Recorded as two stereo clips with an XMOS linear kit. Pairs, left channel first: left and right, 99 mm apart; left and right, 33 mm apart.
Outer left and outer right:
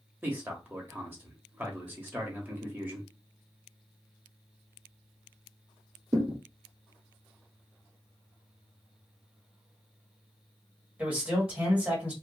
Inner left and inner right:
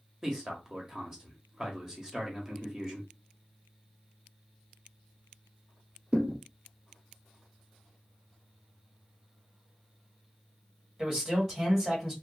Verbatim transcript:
Please stop, Lord Coniston, cried Lucy, starting up in confusion. There was still ten seconds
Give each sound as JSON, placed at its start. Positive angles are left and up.
{"t": 0.2, "sound": "a man speaking", "side_deg": -20, "distance_m": 0.9}
{"t": 6.1, "sound": "a thud", "side_deg": -40, "distance_m": 1.1}
{"t": 11.0, "sound": "a man speaking", "side_deg": -15, "distance_m": 1.6}